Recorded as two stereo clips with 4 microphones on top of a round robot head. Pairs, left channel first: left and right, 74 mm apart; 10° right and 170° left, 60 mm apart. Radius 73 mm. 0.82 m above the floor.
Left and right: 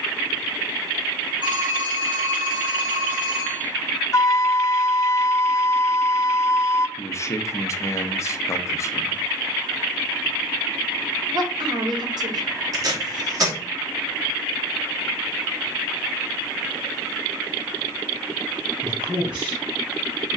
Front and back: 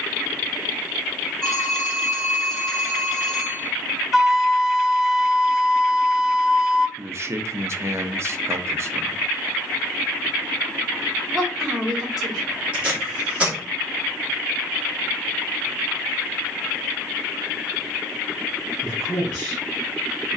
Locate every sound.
1.4 s a phone ringing: 110° right, 3.5 m
4.1 s a flute: 85° left, 0.7 m
7.0 s a man speaking: 135° left, 0.7 m
11.3 s a woman speaking: 110° right, 1.6 m
12.7 s tape being pulled: 125° right, 2.0 m
18.8 s a man speaking: 110° right, 3 m